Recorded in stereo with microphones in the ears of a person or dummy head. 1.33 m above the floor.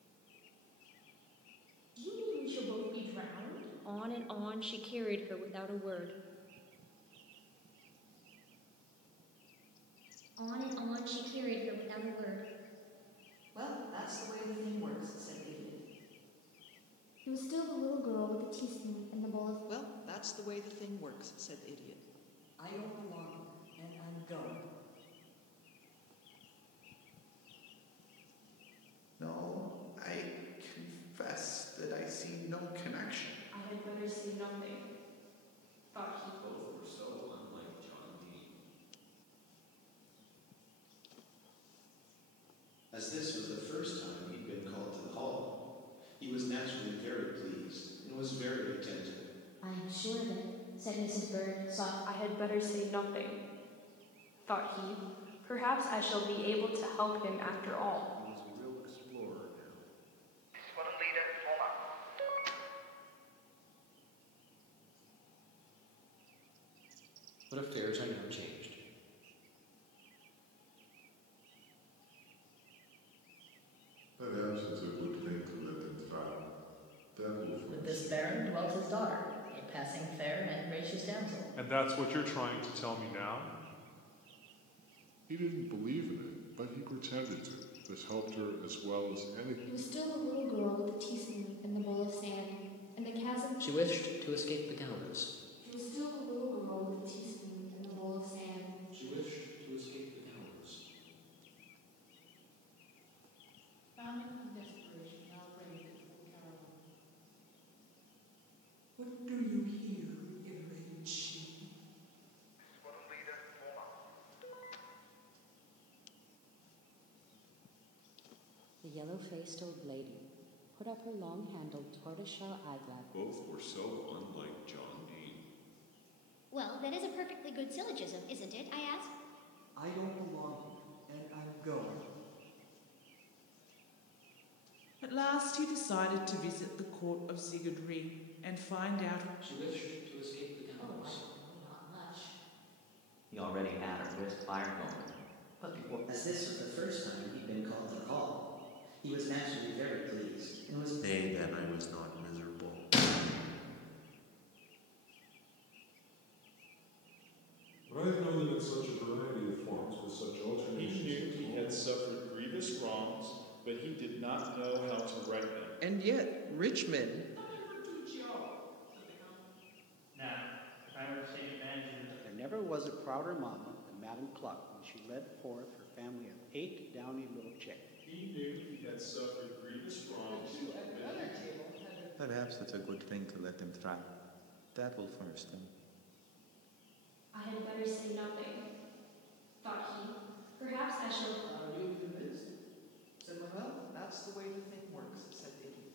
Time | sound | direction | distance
2.0 | a woman speaking | 20° right (ahead or behind) | 1.4 m
3.9 | a woman speaking | centre (ahead or behind) | 0.6 m
10.4 | a woman speaking | 65° right (ahead or behind) | 1.2 m
13.6 | a woman speaking | 20° right (ahead or behind) | 2.5 m
17.3 | a woman speaking | 75° left (ahead or behind) | 0.7 m
19.7 | a woman speaking | 35° left (ahead or behind) | 0.7 m
22.6 | a man speaking | 25° left (ahead or behind) | 1.9 m
29.2 | a man speaking | 60° left (ahead or behind) | 1.4 m
33.5 | a woman speaking | 10° right (ahead or behind) | 3 m
36.4 | a man speaking | 65° right (ahead or behind) | 2.5 m
42.9 | a man speaking | 30° left (ahead or behind) | 3 m
49.6 | a woman speaking | 20° left (ahead or behind) | 1.1 m
52.1 | a woman speaking | 10° left (ahead or behind) | 1.1 m
58.2 | a man speaking | 65° right (ahead or behind) | 1.1 m
60.5 | a man speaking | 45° right (ahead or behind) | 0.9 m
67.5 | a man speaking | 30° right (ahead or behind) | 0.9 m
74.2 | a man speaking | 70° right (ahead or behind) | 1.8 m
77.7 | a man speaking | 5° right (ahead or behind) | 1.8 m
81.6 | a man speaking | 5° left (ahead or behind) | 0.8 m
85.3 | a man speaking | 45° right (ahead or behind) | 0.7 m
89.7 | a woman speaking | 40° left (ahead or behind) | 1.7 m
93.6 | a man speaking | 20° left (ahead or behind) | 1.1 m
95.6 | a woman speaking | 10° right (ahead or behind) | 3.5 m
98.9 | a man speaking | 40° right (ahead or behind) | 2.5 m
104.0 | a woman speaking | 20° left (ahead or behind) | 3.5 m
109.0 | a woman speaking | 75° right (ahead or behind) | 2 m
112.6 | a man speaking | 35° left (ahead or behind) | 1.0 m
118.8 | a woman speaking | 20° right (ahead or behind) | 0.5 m
123.1 | a man speaking | 65° left (ahead or behind) | 1.2 m
126.5 | a woman speaking | 50° left (ahead or behind) | 0.8 m
129.8 | a man speaking | 70° right (ahead or behind) | 0.9 m
135.0 | a woman speaking | 65° left (ahead or behind) | 0.6 m
139.4 | a man speaking | 5° left (ahead or behind) | 3.5 m
140.8 | a woman speaking | 30° right (ahead or behind) | 1.6 m
143.3 | a man speaking | 5° left (ahead or behind) | 1.7 m
146.1 | a man speaking | 65° right (ahead or behind) | 1.1 m
151.0 | a man speaking | 70° left (ahead or behind) | 1.1 m
152.9 | a door slam | 35° left (ahead or behind) | 1.3 m
157.9 | a man speaking | 30° left (ahead or behind) | 1.5 m
160.8 | a man speaking | 40° right (ahead or behind) | 1.1 m
165.8 | a woman speaking | 55° right (ahead or behind) | 0.6 m
167.3 | a woman speaking | 80° right | 3 m
170.1 | a man speaking | 15° right (ahead or behind) | 3 m
172.2 | a man speaking | 10° right (ahead or behind) | 0.5 m
178.0 | a man speaking | 85° left | 4 m
180.3 | a woman speaking | 5° right (ahead or behind) | 1.3 m
182.2 | a man speaking | 85° right | 0.5 m
187.3 | a woman speaking | 30° right (ahead or behind) | 3 m
191.4 | a man speaking | 65° right (ahead or behind) | 2.5 m
193.5 | a woman speaking | 15° left (ahead or behind) | 1.6 m